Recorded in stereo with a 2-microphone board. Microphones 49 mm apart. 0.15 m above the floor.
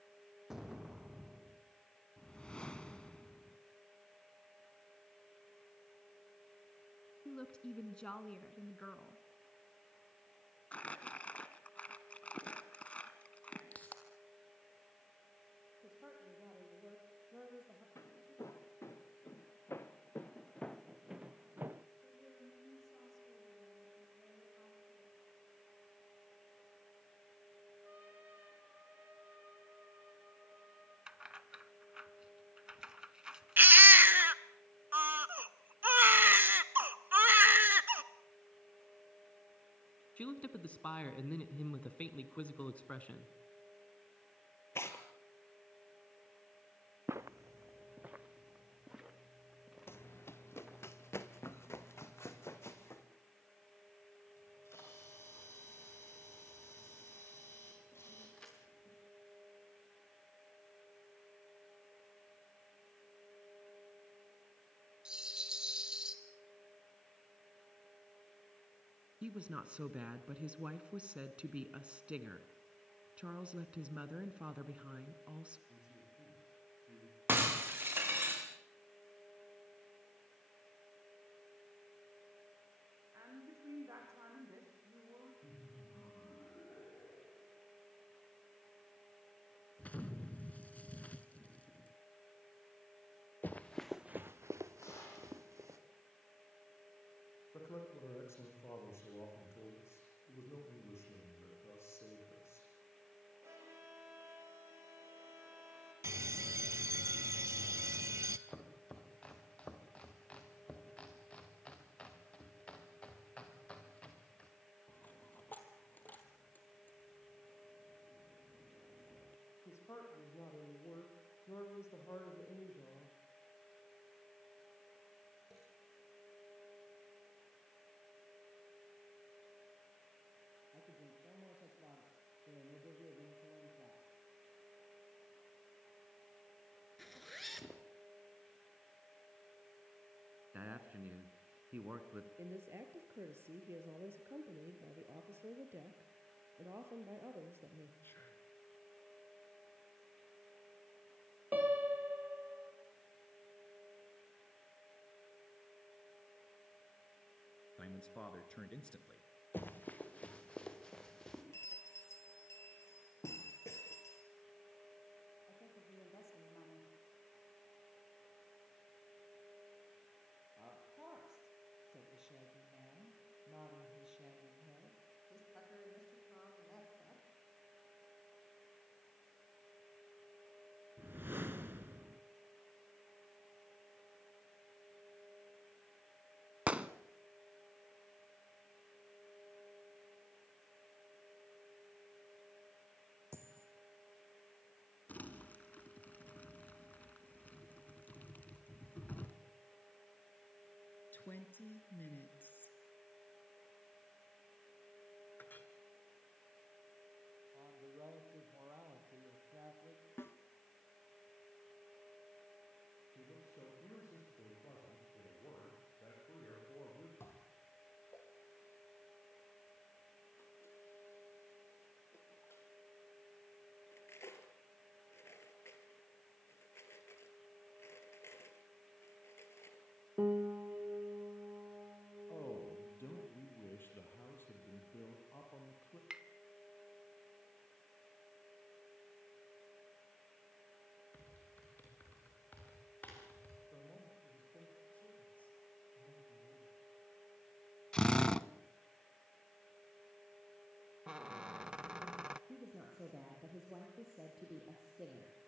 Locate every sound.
0.5 s an explosion: 10° right (ahead or behind), 3.5 m
2.2 s a whoosh: 20° left (ahead or behind), 1.3 m
7.2 s a woman speaking: 20° left (ahead or behind), 1.2 m
10.7 s crumpling: 30° left (ahead or behind), 1.5 m
13.7 s a pop: 35° left (ahead or behind), 2 m
15.8 s a woman speaking: 15° right (ahead or behind), 6 m
17.9 s footsteps: 70° left (ahead or behind), 2 m; by 21.9 s 50° right (ahead or behind), 0.9 m
22.0 s a woman speaking: 5° left (ahead or behind), 8 m
27.8 s a trumpet: 35° right (ahead or behind), 8.5 m
31.1 s keys jangling: 15° right (ahead or behind), 1.0 m
33.6 s a baby crying: 40° right (ahead or behind), 0.6 m
40.2 s a man speaking: 30° left (ahead or behind), 1.5 m
44.8 s tearing paper: 60° left (ahead or behind), 2 m
47.1 s footsteps: 60° right (ahead or behind), 0.9 m; by 50.8 s centre (ahead or behind), 4.5 m
49.9 s running footsteps: 50° left (ahead or behind), 0.9 m; by 53.0 s 60° left (ahead or behind), 4 m
54.4 s a camera shutter: 60° left (ahead or behind), 8 m
58.3 s a crack: 15° left (ahead or behind), 5.5 m
65.0 s a rattle: 15° right (ahead or behind), 1.4 m
69.2 s a woman speaking: 25° right (ahead or behind), 1.6 m
75.7 s a man speaking: 15° right (ahead or behind), 9.5 m
77.3 s breaking glass: 45° right (ahead or behind), 6 m
83.1 s a woman speaking: 75° right (ahead or behind), 9 m
85.4 s laughter: 60° left (ahead or behind), 4.5 m
89.8 s an explosion: 30° left (ahead or behind), 1.3 m
93.4 s running footsteps: 35° left (ahead or behind), 1.1 m; by 95.8 s 85° right, 3 m
94.8 s a gunshot: 70° left (ahead or behind), 8 m
97.5 s a man speaking: 60° left (ahead or behind), 9.5 m
103.4 s a violin: 70° right (ahead or behind), 7.5 m
106.0 s a bell: 70° right (ahead or behind), 0.8 m
108.5 s chopping: 25° left (ahead or behind), 3.5 m
114.9 s a dropped coin: 35° left (ahead or behind), 2.5 m
119.7 s a woman speaking: 65° left (ahead or behind), 6.5 m
125.5 s a man speaking: 5° right (ahead or behind), 6.5 m
130.7 s a man speaking: 25° right (ahead or behind), 3.5 m
137.0 s a zipper: centre (ahead or behind), 1.5 m
140.5 s a man speaking: 35° right (ahead or behind), 2.0 m
142.4 s a woman speaking: 55° right (ahead or behind), 3.5 m
148.0 s whispering: 50° left (ahead or behind), 1.8 m
151.5 s a piano: 35° right (ahead or behind), 3 m
157.8 s a man speaking: 20° left (ahead or behind), 2 m
159.5 s running footsteps: 40° left (ahead or behind), 2 m; by 161.4 s 10° left (ahead or behind), 4 m
161.5 s a bell: 65° left (ahead or behind), 3 m
165.5 s a woman speaking: 80° left, 9 m
170.6 s a woman speaking: 15° right (ahead or behind), 4.5 m
175.3 s a woman speaking: 15° left (ahead or behind), 9 m
181.0 s a whoosh: 45° right (ahead or behind), 1.3 m
186.7 s a gunshot: 25° right (ahead or behind), 0.9 m
193.3 s a dropped coin: 60° right (ahead or behind), 2 m
195.1 s crumpling: 35° left (ahead or behind), 1.4 m
201.1 s a woman speaking: 40° left (ahead or behind), 2.5 m
205.4 s a clink: 40° left (ahead or behind), 1.7 m
207.5 s a man speaking: 55° right (ahead or behind), 4.5 m
210.2 s a snare drum: 55° left (ahead or behind), 0.7 m
213.2 s a man speaking: 80° left, 7 m
217.2 s dishes clattering: 55° left (ahead or behind), 3.5 m
223.9 s cutlery clinking: 60° left (ahead or behind), 2 m
230.2 s a piano: 40° right (ahead or behind), 1.6 m
232.3 s a man speaking: 50° left (ahead or behind), 5 m
236.1 s tapping: 10° right (ahead or behind), 1.0 m
241.1 s typing on a keyboard: 40° left (ahead or behind), 8 m
243.7 s a man speaking: 30° left (ahead or behind), 7.5 m
247.9 s a drill: 20° left (ahead or behind), 0.6 m
251.1 s a squeak: 15° right (ahead or behind), 0.6 m
252.5 s a woman speaking: 10° right (ahead or behind), 4.5 m